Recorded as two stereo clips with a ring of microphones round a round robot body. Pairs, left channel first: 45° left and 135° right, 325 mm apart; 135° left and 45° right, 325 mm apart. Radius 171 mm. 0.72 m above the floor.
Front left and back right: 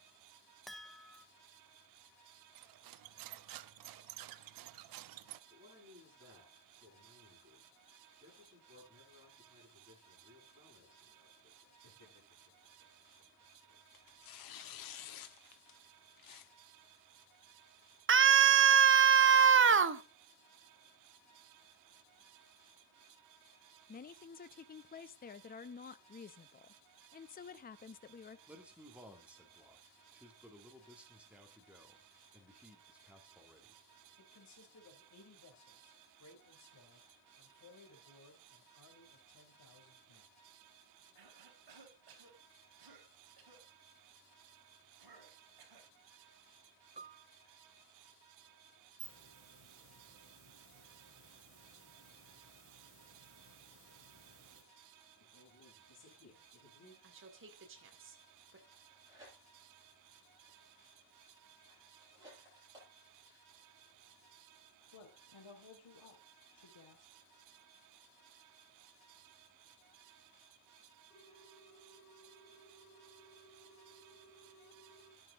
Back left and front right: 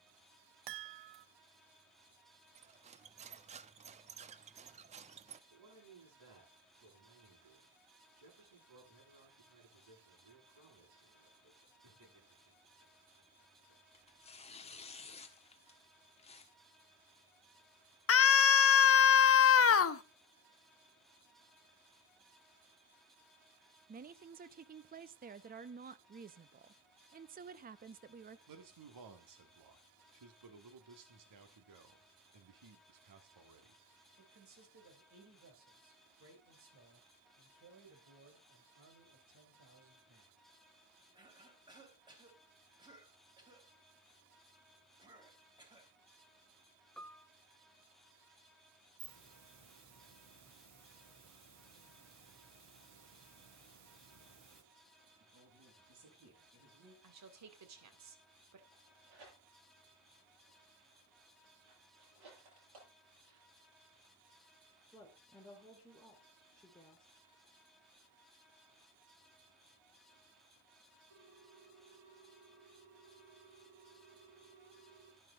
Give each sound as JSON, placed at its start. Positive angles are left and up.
{"t": 0.7, "sound": "a chime", "azimuth_deg": -45, "distance_m": 0.7}
{"t": 2.5, "sound": "cutlery clinking", "azimuth_deg": -115, "distance_m": 0.6}
{"t": 5.5, "sound": "a man speaking", "azimuth_deg": -60, "distance_m": 9.0}
{"t": 11.8, "sound": "laughter", "azimuth_deg": 0, "distance_m": 9.5}
{"t": 13.9, "sound": "tearing paper", "azimuth_deg": 65, "distance_m": 1.3}
{"t": 18.1, "sound": "a scream", "azimuth_deg": 175, "distance_m": 1.1}
{"t": 23.9, "sound": "a woman speaking", "azimuth_deg": 0, "distance_m": 0.6}
{"t": 28.5, "sound": "a man speaking", "azimuth_deg": -50, "distance_m": 2.0}
{"t": 34.2, "sound": "a man speaking", "azimuth_deg": 5, "distance_m": 3.5}
{"t": 41.1, "sound": "a cough", "azimuth_deg": -120, "distance_m": 3.5}
{"t": 47.0, "sound": "a piano", "azimuth_deg": -145, "distance_m": 0.8}
{"t": 49.0, "sound": "a hiss", "azimuth_deg": -85, "distance_m": 2.5}
{"t": 55.2, "sound": "a woman speaking", "azimuth_deg": 0, "distance_m": 8.5}
{"t": 57.0, "sound": "a woman speaking", "azimuth_deg": -80, "distance_m": 2.5}
{"t": 58.7, "sound": "tearing paper", "azimuth_deg": -55, "distance_m": 10.0}
{"t": 64.9, "sound": "a woman speaking", "azimuth_deg": 50, "distance_m": 3.0}
{"t": 71.1, "sound": "a ringtone", "azimuth_deg": -55, "distance_m": 3.5}